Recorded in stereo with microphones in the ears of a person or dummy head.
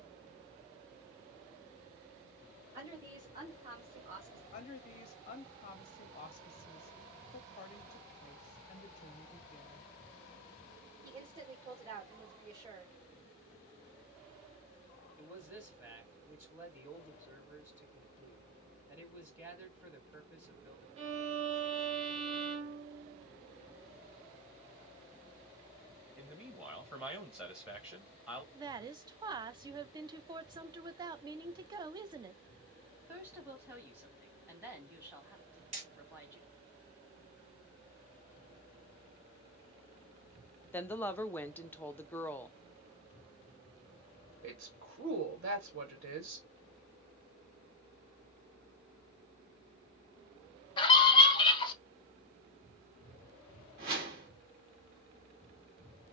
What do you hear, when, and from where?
2.7 s a woman speaking: 15° right (ahead or behind), 2 m; by 4.4 s 45° right (ahead or behind), 2.0 m
4.5 s a woman speaking: 35° left (ahead or behind), 0.7 m
11.0 s a woman speaking: 25° right (ahead or behind), 2.5 m
15.2 s a man speaking: 15° right (ahead or behind), 1.5 m
21.0 s a violin: 35° right (ahead or behind), 1.1 m
26.2 s a man speaking: centre (ahead or behind), 1.3 m
28.5 s a woman speaking: 20° right (ahead or behind), 0.6 m
33.1 s a woman speaking: 10° right (ahead or behind), 2.5 m
35.7 s hammering: 40° right (ahead or behind), 1.5 m
40.7 s a woman speaking: 15° left (ahead or behind), 0.5 m
44.4 s a woman speaking: 45° right (ahead or behind), 1.6 m
50.8 s a scream: 25° left (ahead or behind), 1.1 m
53.8 s a whoosh: 30° right (ahead or behind), 1.6 m